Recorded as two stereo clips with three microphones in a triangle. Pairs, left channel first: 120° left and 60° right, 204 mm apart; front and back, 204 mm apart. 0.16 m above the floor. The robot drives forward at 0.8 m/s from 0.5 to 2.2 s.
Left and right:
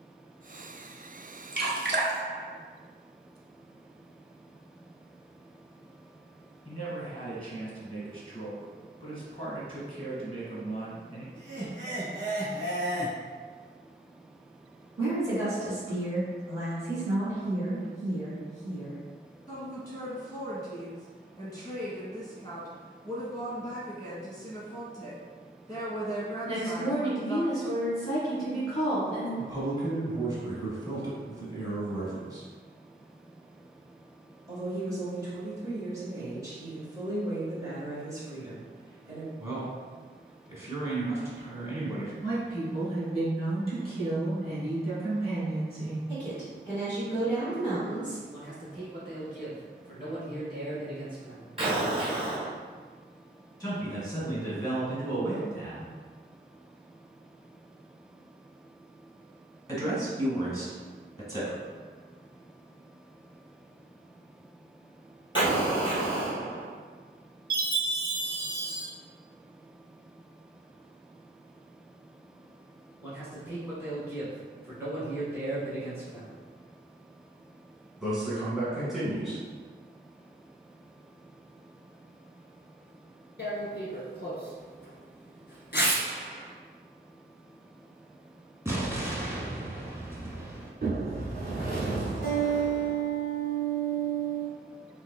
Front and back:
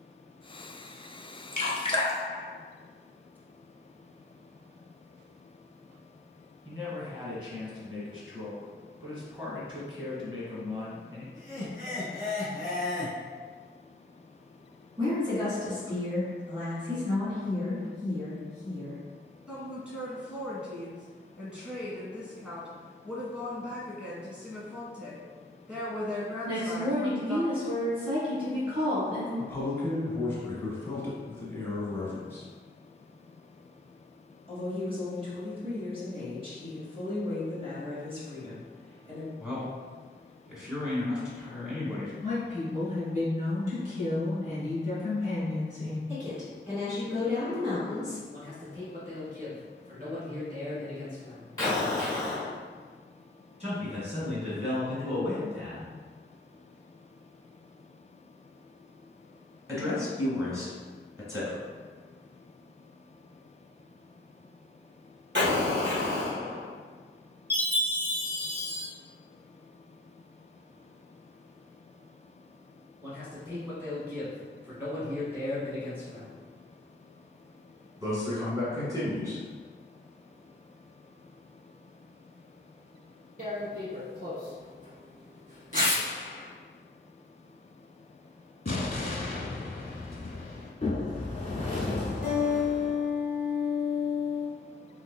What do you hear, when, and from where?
1.5 s dripping: 40° right, 0.9 m; by 3.4 s 80° right, 0.7 m
6.7 s a man speaking: 145° left, 1.1 m
11.3 s laughter: 20° right, 1.3 m
15.0 s a woman speaking: 125° right, 1.9 m
19.5 s a woman speaking: 105° left, 1.2 m
26.4 s a woman speaking: 165° left, 1.6 m
29.4 s a man speaking: 50° right, 1.0 m
34.5 s a woman speaking: 130° right, 1.5 m
39.4 s a man speaking: 105° right, 1.2 m
42.2 s a woman speaking: 165° left, 2.0 m
46.1 s a woman speaking: 105° right, 1.8 m
48.3 s a man speaking: 175° left, 1.8 m
51.6 s an explosion: 50° right, 1.7 m
53.6 s a man speaking: 175° left, 1.5 m
59.7 s a woman speaking: 145° left, 1.1 m
65.3 s an explosion: 175° right, 1.7 m
67.5 s a chime: 100° right, 1.1 m
73.0 s a man speaking: 115° right, 1.0 m
78.0 s a man speaking: 145° right, 1.0 m
83.4 s tearing paper: 140° left, 1.2 m
88.7 s an explosion: 15° left, 0.7 m
90.8 s a whoosh: 50° right, 0.8 m
92.2 s a guitar: 170° left, 1.4 m